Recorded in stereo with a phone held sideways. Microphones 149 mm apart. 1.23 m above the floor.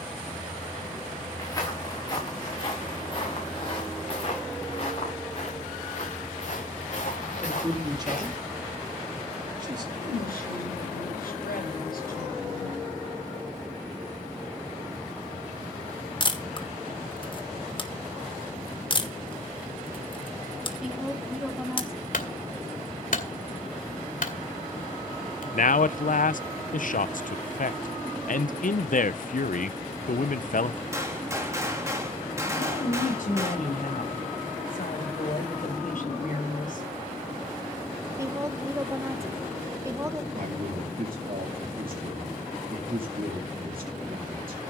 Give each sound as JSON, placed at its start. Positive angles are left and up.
{"t": 1.4, "sound": "footsteps", "side_deg": 25, "distance_m": 6.5}
{"t": 7.4, "sound": "a man speaking", "side_deg": -30, "distance_m": 2.5}
{"t": 10.0, "sound": "a woman speaking", "side_deg": 80, "distance_m": 7.5}
{"t": 16.2, "sound": "a camera shutter", "side_deg": 35, "distance_m": 1.6}
{"t": 20.8, "sound": "a woman speaking", "side_deg": -5, "distance_m": 2.5}
{"t": 22.1, "sound": "a clunk", "side_deg": 65, "distance_m": 2.0}
{"t": 25.5, "sound": "a man speaking", "side_deg": 65, "distance_m": 0.5}
{"t": 30.9, "sound": "a gunshot", "side_deg": -20, "distance_m": 2.5}
{"t": 32.6, "sound": "a woman speaking", "side_deg": 65, "distance_m": 5.5}
{"t": 38.2, "sound": "a woman speaking", "side_deg": -20, "distance_m": 0.7}
{"t": 40.3, "sound": "a man speaking", "side_deg": -75, "distance_m": 2.5}